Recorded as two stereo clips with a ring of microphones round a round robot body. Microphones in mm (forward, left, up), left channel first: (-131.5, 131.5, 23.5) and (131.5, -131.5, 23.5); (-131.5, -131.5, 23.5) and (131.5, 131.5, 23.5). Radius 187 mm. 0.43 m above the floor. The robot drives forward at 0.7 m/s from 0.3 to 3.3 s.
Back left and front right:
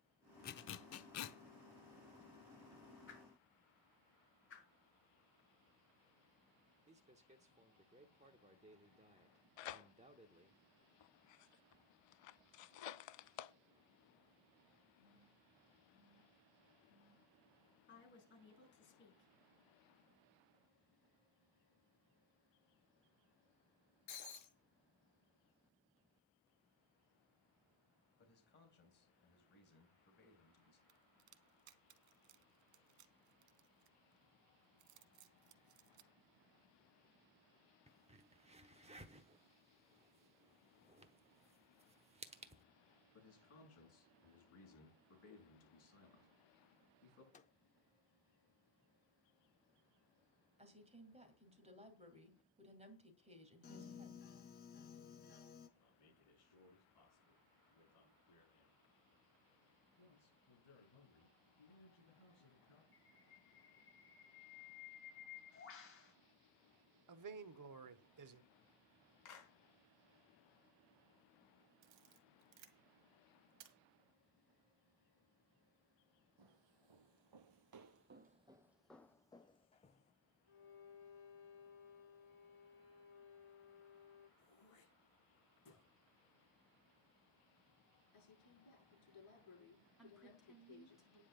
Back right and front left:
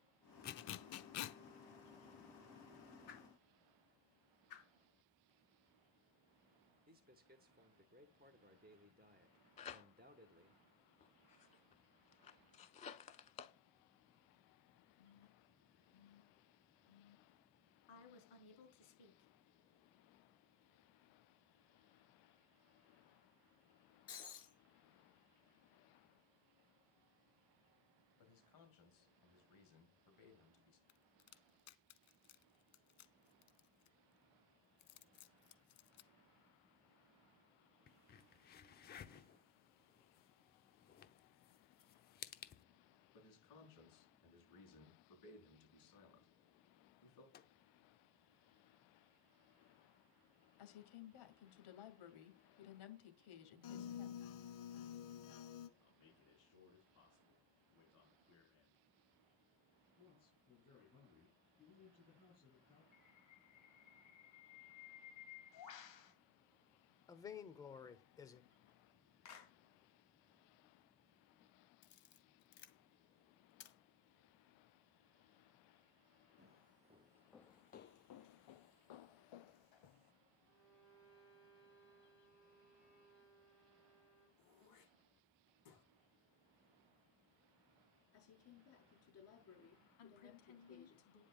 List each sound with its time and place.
0.4 s a zipper: straight behind, 0.5 m
3.1 s a whoosh: 165° right, 5 m
6.9 s a man speaking: 10° left, 0.8 m
9.6 s tearing paper: 150° left, 0.6 m
15.0 s a phone buzzing: 130° right, 3.5 m
17.9 s a woman speaking: 165° right, 5 m
24.1 s breaking glass: 145° left, 4.5 m
28.2 s a man speaking: 165° right, 3.5 m
30.9 s a crack: 80° right, 0.9 m
37.9 s a crack: 100° right, 0.9 m
43.1 s a man speaking: 170° right, 6 m
47.3 s a microwave: 175° right, 0.7 m
50.6 s a woman speaking: 120° right, 2.5 m
53.6 s a piano: 160° right, 1.3 m
55.8 s a man speaking: 170° left, 5 m
60.0 s a man speaking: 150° left, 5 m
62.9 s a bird: 170° right, 3.5 m
67.1 s a man speaking: 55° right, 1.0 m
69.2 s a clap: 175° left, 4.5 m
71.8 s a camera shutter: 70° right, 1.7 m
76.4 s footsteps: 15° right, 1.0 m; by 80.1 s 155° right, 1.4 m
80.5 s a violin: 175° left, 6 m
84.4 s throat clearing: 170° right, 7 m
88.1 s a woman speaking: 175° left, 7.5 m
90.0 s a woman speaking: 135° right, 3.5 m